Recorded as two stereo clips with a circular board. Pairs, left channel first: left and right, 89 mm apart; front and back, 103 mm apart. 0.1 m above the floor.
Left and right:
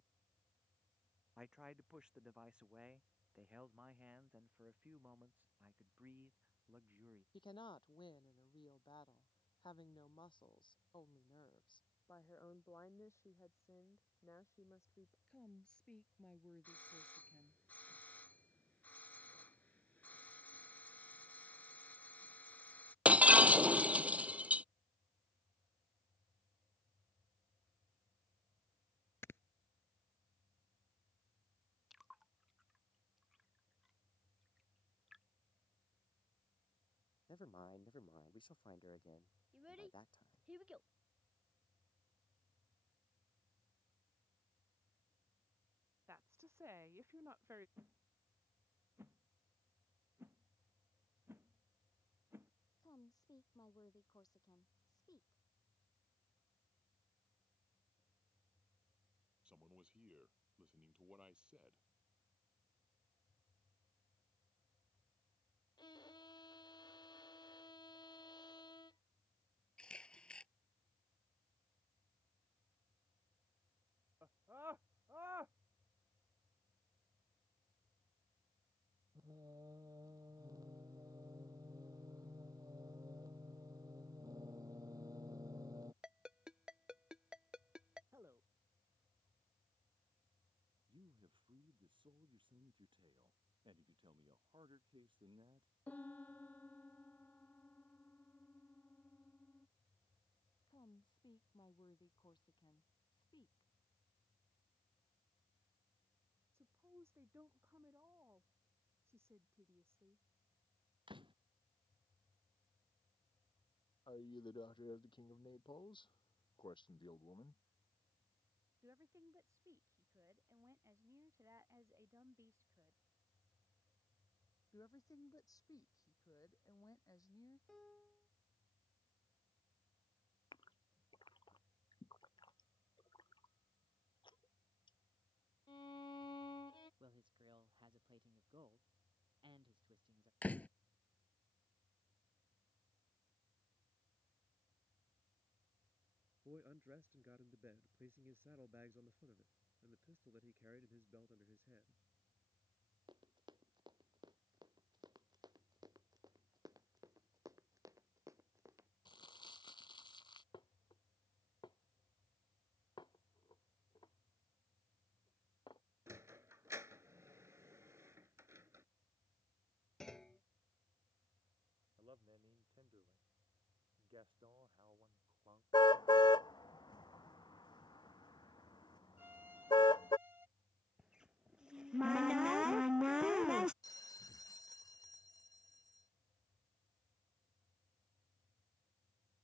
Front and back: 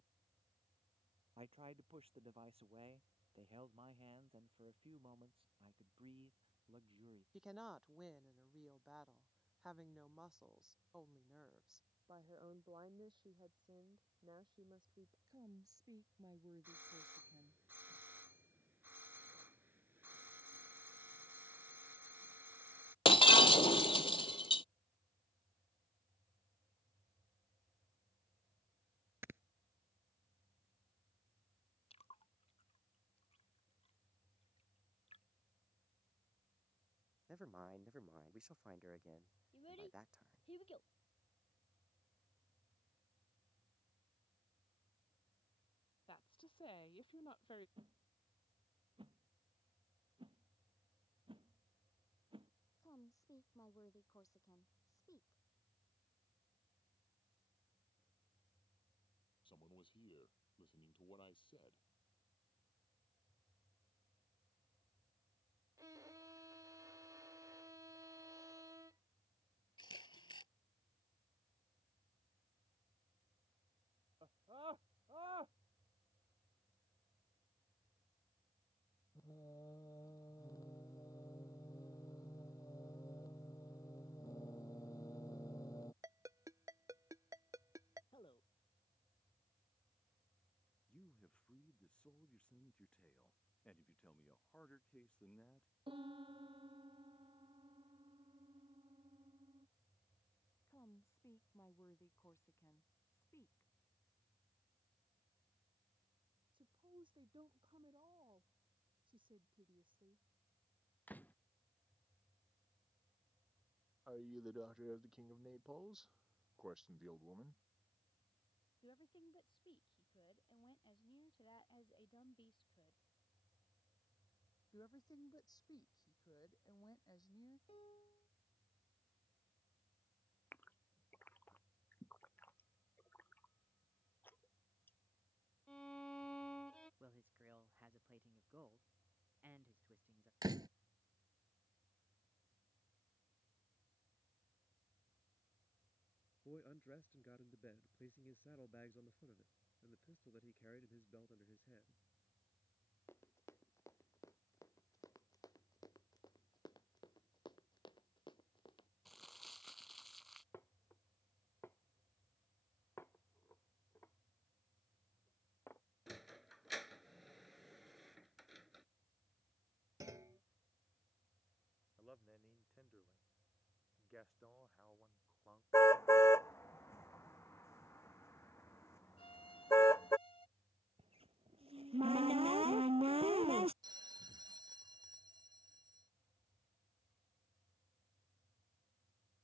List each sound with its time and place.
1.4 s a man speaking: 175° right; by 7.2 s 155° right
7.3 s a woman speaking: 95° left
12.1 s a woman speaking: 145° left
15.3 s a woman speaking: 165° left
16.6 s a doorbell: 140° left
23.1 s breaking glass: 15° right
29.2 s snoring: 130° left
31.9 s a splash: straight ahead
37.3 s a man speaking: 100° left
39.5 s a child speaking: 10° right
46.1 s a woman speaking: 30° right
47.8 s a whoosh: 150° right
52.8 s a woman speaking: 50° left
59.5 s a man speaking: 15° right
65.8 s a violin: 125° left
69.8 s a camera shutter: 15° left
74.2 s a scream: 150° right
79.2 s singing: 50° right
86.0 s a ringtone: 160° right
88.1 s a man speaking: 30° right
90.9 s a man speaking: 80° right
95.9 s a piano: 160° left
100.7 s a woman speaking: 65° left
106.5 s a woman speaking: 150° right
111.1 s a door slam: 75° right
114.1 s a man speaking: 95° left
118.8 s a woman speaking: 35° right
124.7 s a woman speaking: 45° left
127.7 s a piano: 5° left
130.5 s a gasp: 70° left
135.7 s a violin: 80° left
137.0 s a man speaking: 110° right
140.4 s a door slam: 155° left
146.4 s a man speaking: 55° right
153.1 s running footsteps: 65° right; by 158.9 s 35° right
159.1 s crumpling: 90° left
160.5 s dishes clattering: 65° left
166.1 s a sliding door: 90° right
170.0 s a clunk: 170° left
172.0 s a man speaking: 90° right
175.7 s a car horn: 60° left
179.2 s a violin: 25° right
181.0 s a cupboard door: 170° right
183.8 s a bell: 135° left